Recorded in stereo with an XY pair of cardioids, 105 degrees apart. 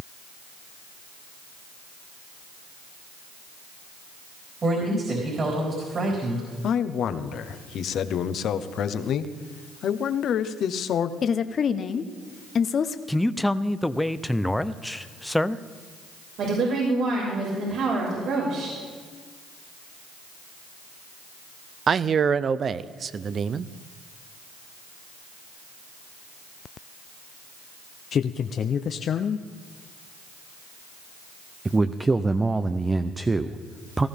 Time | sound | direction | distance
4.6 | a man speaking | 40° right | 4 m
6.6 | a man speaking | 65° left | 1.0 m
11.2 | a woman speaking | 50° left | 0.9 m
13.1 | a man speaking | 5° left | 0.6 m
16.4 | a woman speaking | 70° right | 6 m
21.9 | a man speaking | 45° right | 0.6 m
28.1 | a man speaking | 55° left | 0.6 m
31.6 | a man speaking | 20° right | 0.6 m